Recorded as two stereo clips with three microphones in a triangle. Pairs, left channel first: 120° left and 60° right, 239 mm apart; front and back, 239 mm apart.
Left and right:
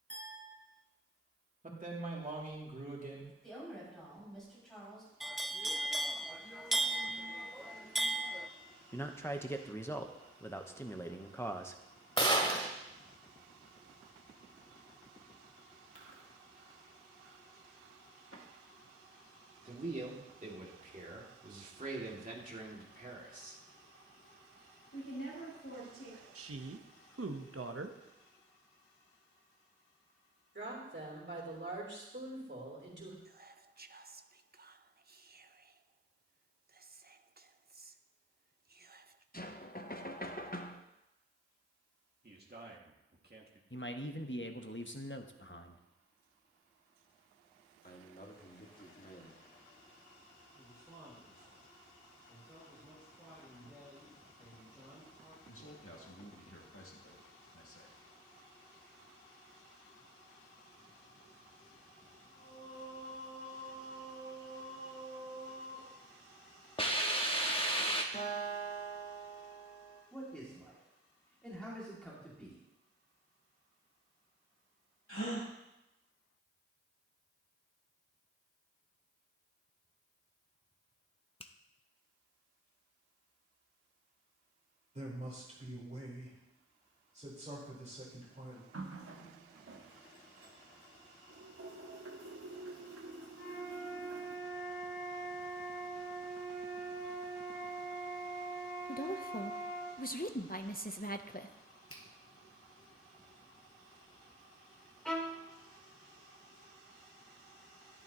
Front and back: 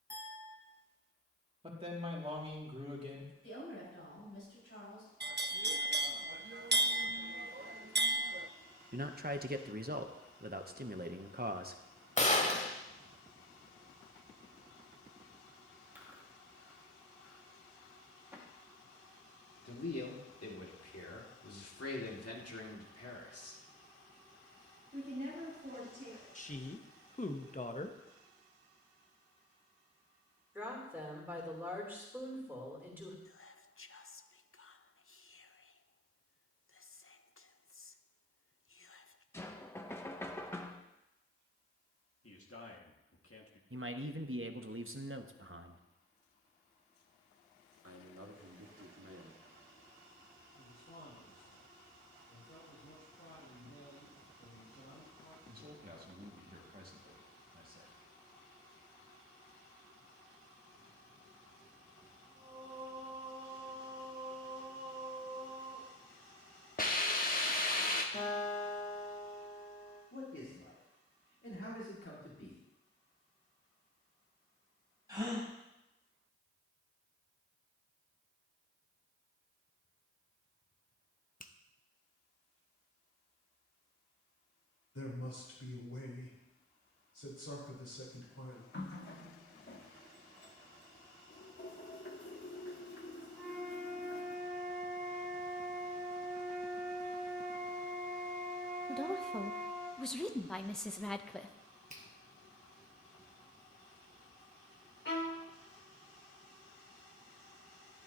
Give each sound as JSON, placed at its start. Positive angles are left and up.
{"t": 0.1, "sound": "a clink", "azimuth_deg": 105, "distance_m": 4.5}
{"t": 1.6, "sound": "a man speaking", "azimuth_deg": -115, "distance_m": 2.5}
{"t": 3.4, "sound": "a woman speaking", "azimuth_deg": 30, "distance_m": 6.0}
{"t": 5.2, "sound": "a bell", "azimuth_deg": -150, "distance_m": 0.5}
{"t": 8.9, "sound": "a man speaking", "azimuth_deg": -165, "distance_m": 0.8}
{"t": 12.2, "sound": "a gunshot", "azimuth_deg": 55, "distance_m": 1.2}
{"t": 15.9, "sound": "chewing", "azimuth_deg": 100, "distance_m": 1.9}
{"t": 19.6, "sound": "a man speaking", "azimuth_deg": -5, "distance_m": 2.5}
{"t": 24.9, "sound": "a woman speaking", "azimuth_deg": 135, "distance_m": 5.5}
{"t": 26.4, "sound": "a woman speaking", "azimuth_deg": -60, "distance_m": 1.0}
{"t": 30.6, "sound": "a woman speaking", "azimuth_deg": -100, "distance_m": 3.5}
{"t": 33.2, "sound": "whispering", "azimuth_deg": -15, "distance_m": 0.6}
{"t": 39.3, "sound": "knocking", "azimuth_deg": 75, "distance_m": 0.7}
{"t": 42.2, "sound": "a man speaking", "azimuth_deg": -15, "distance_m": 1.9}
{"t": 43.7, "sound": "a man speaking", "azimuth_deg": 155, "distance_m": 0.9}
{"t": 47.8, "sound": "a man speaking", "azimuth_deg": 170, "distance_m": 1.7}
{"t": 50.5, "sound": "a man speaking", "azimuth_deg": 35, "distance_m": 6.0}
{"t": 55.5, "sound": "a man speaking", "azimuth_deg": 130, "distance_m": 1.9}
{"t": 62.4, "sound": "singing", "azimuth_deg": 115, "distance_m": 2.5}
{"t": 66.8, "sound": "a hiss", "azimuth_deg": 50, "distance_m": 1.0}
{"t": 68.1, "sound": "a guitar", "azimuth_deg": 55, "distance_m": 3.0}
{"t": 70.1, "sound": "a man speaking", "azimuth_deg": 35, "distance_m": 2.5}
{"t": 75.1, "sound": "a gasp", "azimuth_deg": 105, "distance_m": 3.5}
{"t": 81.4, "sound": "a finger snap", "azimuth_deg": 50, "distance_m": 0.7}
{"t": 85.0, "sound": "a man speaking", "azimuth_deg": 0, "distance_m": 4.0}
{"t": 88.7, "sound": "a running tap", "azimuth_deg": -45, "distance_m": 1.0}
{"t": 93.4, "sound": "a flute", "azimuth_deg": -85, "distance_m": 3.0}
{"t": 98.9, "sound": "a woman speaking", "azimuth_deg": 85, "distance_m": 0.7}
{"t": 101.9, "sound": "a finger snap", "azimuth_deg": 125, "distance_m": 1.3}
{"t": 105.0, "sound": "a violin", "azimuth_deg": 35, "distance_m": 1.6}